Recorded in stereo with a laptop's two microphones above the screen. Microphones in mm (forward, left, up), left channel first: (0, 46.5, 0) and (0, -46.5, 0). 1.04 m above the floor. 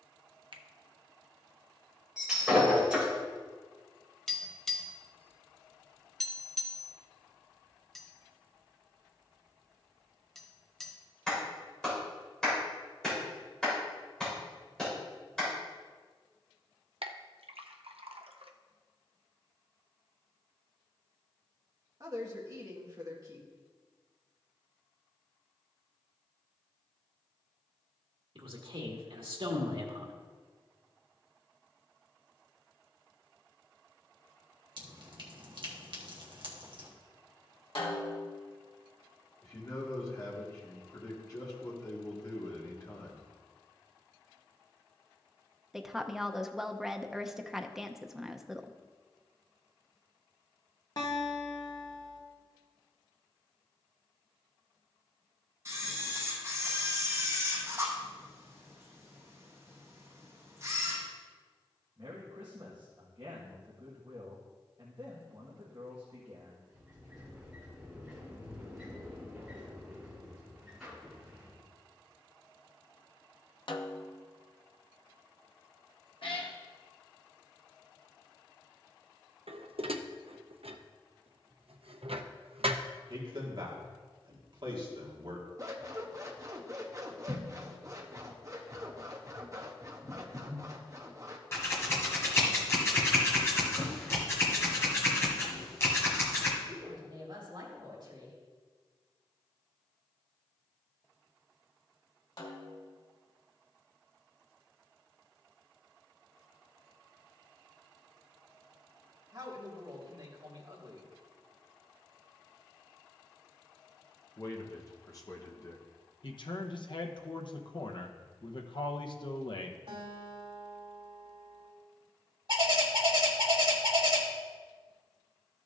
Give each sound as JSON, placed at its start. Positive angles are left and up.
{"t": 0.5, "sound": "a finger snap", "side_deg": -60, "distance_m": 0.7}
{"t": 2.2, "sound": "breaking glass", "side_deg": -10, "distance_m": 3.0}
{"t": 4.3, "sound": "tapping", "side_deg": 5, "distance_m": 1.1}
{"t": 11.3, "sound": "a clap", "side_deg": 5, "distance_m": 4.0}
{"t": 17.0, "sound": "a clink", "side_deg": -85, "distance_m": 0.6}
{"t": 22.0, "sound": "a woman speaking", "side_deg": -40, "distance_m": 1.5}
{"t": 28.4, "sound": "a man speaking", "side_deg": -65, "distance_m": 1.7}
{"t": 34.8, "sound": "dripping", "side_deg": -55, "distance_m": 1.2}
{"t": 37.8, "sound": "a snare drum", "side_deg": 75, "distance_m": 3.0}
{"t": 39.4, "sound": "a man speaking", "side_deg": 40, "distance_m": 1.8}
{"t": 45.7, "sound": "a woman speaking", "side_deg": -5, "distance_m": 0.7}
{"t": 51.0, "sound": "a guitar", "side_deg": 40, "distance_m": 1.2}
{"t": 55.6, "sound": "a camera shutter", "side_deg": -30, "distance_m": 4.0}
{"t": 62.0, "sound": "a man speaking", "side_deg": -45, "distance_m": 1.4}
{"t": 66.7, "sound": "a sliding door", "side_deg": 0, "distance_m": 4.0}
{"t": 73.7, "sound": "a snare drum", "side_deg": 60, "distance_m": 0.6}
{"t": 76.2, "sound": "a cat meowing", "side_deg": 65, "distance_m": 1.1}
{"t": 79.5, "sound": "dishes clattering", "side_deg": -90, "distance_m": 0.5}
{"t": 83.1, "sound": "a man speaking", "side_deg": -60, "distance_m": 1.8}
{"t": 85.6, "sound": "scissors", "side_deg": -35, "distance_m": 0.7}
{"t": 91.5, "sound": "scissors", "side_deg": 30, "distance_m": 1.6}
{"t": 96.6, "sound": "a woman speaking", "side_deg": -55, "distance_m": 3.0}
{"t": 102.4, "sound": "a snare drum", "side_deg": 60, "distance_m": 2.0}
{"t": 109.3, "sound": "a man speaking", "side_deg": -55, "distance_m": 2.0}
{"t": 114.4, "sound": "a man speaking", "side_deg": 35, "distance_m": 1.0}
{"t": 116.2, "sound": "a man speaking", "side_deg": 55, "distance_m": 0.9}
{"t": 119.9, "sound": "a guitar", "side_deg": -80, "distance_m": 2.0}
{"t": 122.5, "sound": "a bird", "side_deg": -60, "distance_m": 1.3}